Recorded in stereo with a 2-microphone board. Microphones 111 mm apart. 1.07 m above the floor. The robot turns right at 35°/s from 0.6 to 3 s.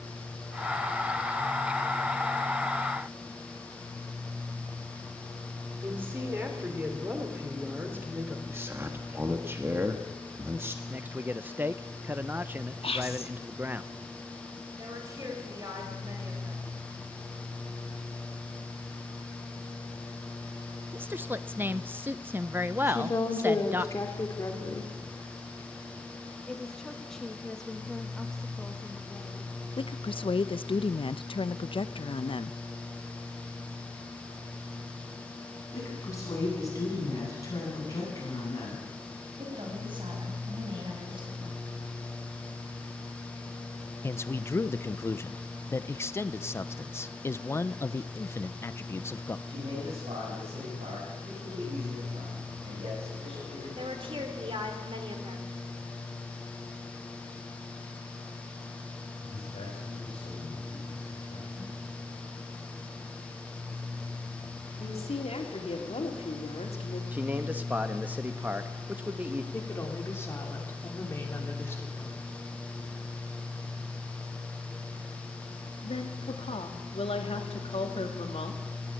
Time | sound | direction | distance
5.8 | a woman speaking | 20° right (ahead or behind) | 4 m
8.5 | a man speaking | 20° right (ahead or behind) | 1.3 m
10.9 | a man speaking | 20° right (ahead or behind) | 0.7 m
12.8 | whispering | 70° left (ahead or behind) | 1.8 m
14.8 | a woman speaking | 30° right (ahead or behind) | 6 m
20.9 | a woman speaking | 20° right (ahead or behind) | 0.5 m
22.9 | a woman speaking | 30° left (ahead or behind) | 3 m
26.5 | a woman speaking | 5° left (ahead or behind) | 1.9 m
29.8 | a woman speaking | 55° left (ahead or behind) | 0.6 m
35.7 | a woman speaking | 30° left (ahead or behind) | 9.5 m
39.4 | a woman speaking | 50° right (ahead or behind) | 6.5 m
44.0 | a man speaking | 25° left (ahead or behind) | 0.7 m
49.5 | a man speaking | 75° right (ahead or behind) | 8 m
53.8 | a woman speaking | 60° right (ahead or behind) | 3 m
59.2 | a man speaking | 70° left (ahead or behind) | 5 m
64.8 | a woman speaking | 80° left | 3 m
67.1 | a man speaking | 15° right (ahead or behind) | 1.4 m
69.5 | a woman speaking | 25° left (ahead or behind) | 3.5 m
75.8 | a woman speaking | 70° left (ahead or behind) | 2.5 m